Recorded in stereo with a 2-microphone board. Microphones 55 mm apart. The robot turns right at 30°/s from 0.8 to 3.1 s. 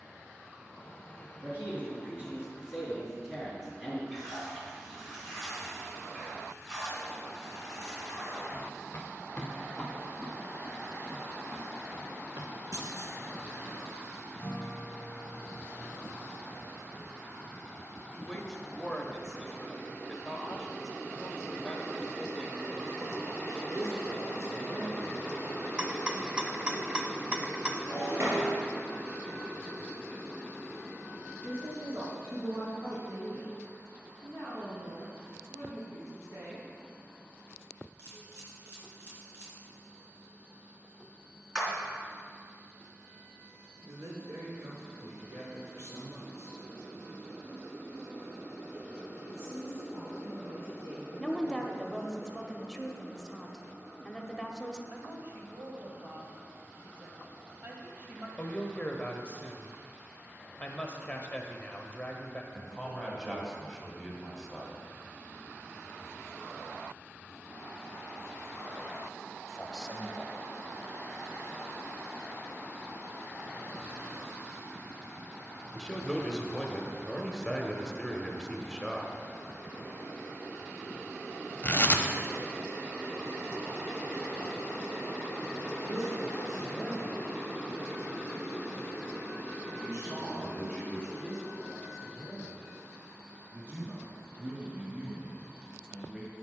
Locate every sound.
1.4 s a man speaking: 60° right, 2.5 m; by 4.0 s 10° right, 2.5 m
4.1 s a splash: centre (ahead or behind), 3.5 m
8.5 s running footsteps: 35° left (ahead or behind), 2 m; by 13.7 s 55° right (ahead or behind), 2.5 m
12.7 s a clunk: 75° right (ahead or behind), 1.0 m
14.4 s a guitar: 40° left (ahead or behind), 0.9 m
18.1 s a woman speaking: 10° left (ahead or behind), 0.9 m
23.7 s a man speaking: 70° right (ahead or behind), 4 m
25.8 s a rattle: 20° right (ahead or behind), 0.7 m
27.9 s breaking glass: 65° right (ahead or behind), 3.5 m
31.4 s a woman speaking: 65° right (ahead or behind), 2.5 m
34.2 s a woman speaking: 60° right (ahead or behind), 3 m
38.0 s a camera shutter: 35° right (ahead or behind), 3 m
41.5 s a clap: 20° right (ahead or behind), 2.5 m
43.9 s a man speaking: 70° right (ahead or behind), 3.5 m
49.3 s a woman speaking: 50° right (ahead or behind), 2.5 m
51.2 s a woman speaking: 5° left (ahead or behind), 0.9 m
54.9 s a woman speaking: 35° right (ahead or behind), 1.8 m
58.4 s a man speaking: 25° left (ahead or behind), 1.0 m
62.5 s a man speaking: centre (ahead or behind), 2.5 m
69.5 s a man speaking: centre (ahead or behind), 1.4 m
75.7 s a man speaking: centre (ahead or behind), 1.2 m
81.6 s tearing paper: 35° left (ahead or behind), 0.7 m
85.9 s a man speaking: 15° right (ahead or behind), 3 m
89.8 s a man speaking: 30° right (ahead or behind), 3 m
91.2 s a man speaking: 15° left (ahead or behind), 2.5 m
93.5 s a man speaking: 30° right (ahead or behind), 1.6 m